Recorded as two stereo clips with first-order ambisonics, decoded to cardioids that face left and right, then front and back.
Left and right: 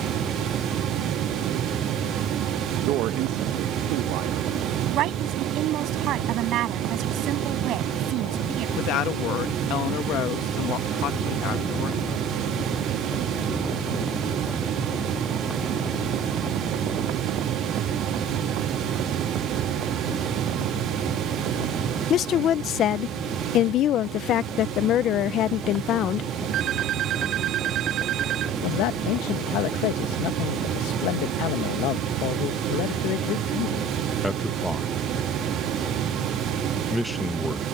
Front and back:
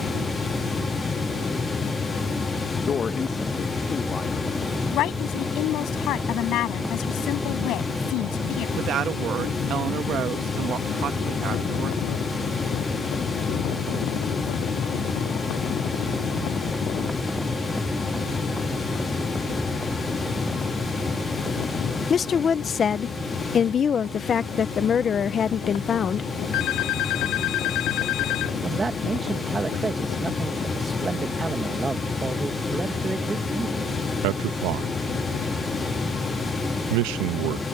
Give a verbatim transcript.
Door instantly blue-eyed. Right into the inmost heart of a matter as her simple wit seemed to peer. Without a word, Eleanor rose and walked cautiously out of the room. Mister Woods said, in view of the fact that the murderer hadn't been found, "From that ancient Callicrates, nothing but the splendid animal love for his hereditary good. Chapter five. Mission Work.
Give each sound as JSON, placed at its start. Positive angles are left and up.
{"t": 2.8, "sound": "a man speaking", "azimuth_deg": -60}
{"t": 4.9, "sound": "a woman speaking", "azimuth_deg": -45}
{"t": 8.8, "sound": "a woman speaking", "azimuth_deg": 130}
{"t": 22.1, "sound": "a woman speaking", "azimuth_deg": 60}
{"t": 26.5, "sound": "a phone ringing", "azimuth_deg": -40}
{"t": 28.6, "sound": "a man speaking", "azimuth_deg": 105}
{"t": 34.2, "sound": "a man speaking", "azimuth_deg": 180}